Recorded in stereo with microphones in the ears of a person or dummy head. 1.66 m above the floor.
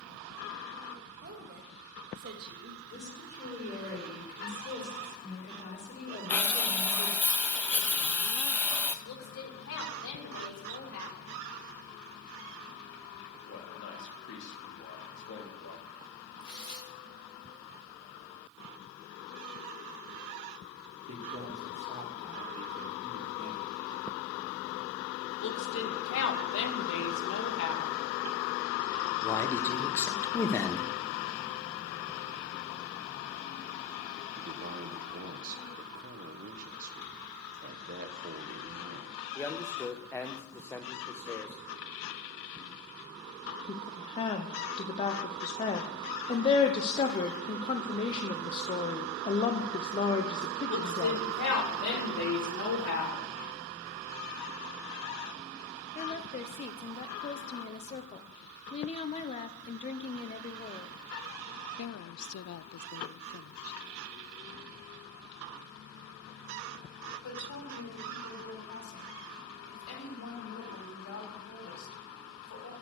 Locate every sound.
1.2 s a woman speaking: 55° right (ahead or behind), 1.8 m
2.9 s a woman speaking: 40° left (ahead or behind), 5 m
6.3 s breathing: 10° left (ahead or behind), 0.7 m
9.1 s a woman speaking: 80° left, 4 m
13.4 s a man speaking: 65° left (ahead or behind), 3 m
16.4 s tearing paper: 25° left (ahead or behind), 2 m
21.1 s a man speaking: 35° right (ahead or behind), 2.5 m
25.4 s a woman speaking: 70° left (ahead or behind), 1.9 m
29.2 s a man speaking: 15° left (ahead or behind), 1.0 m
34.4 s a man speaking: 45° right (ahead or behind), 1.5 m
39.4 s a man speaking: 10° left (ahead or behind), 0.7 m
43.7 s a woman speaking: 30° left (ahead or behind), 0.9 m
50.7 s a woman speaking: 70° left (ahead or behind), 3.5 m
56.0 s a woman speaking: 35° left (ahead or behind), 0.8 m
61.8 s a woman speaking: 80° left, 0.6 m
67.2 s a woman speaking: 85° left, 4.5 m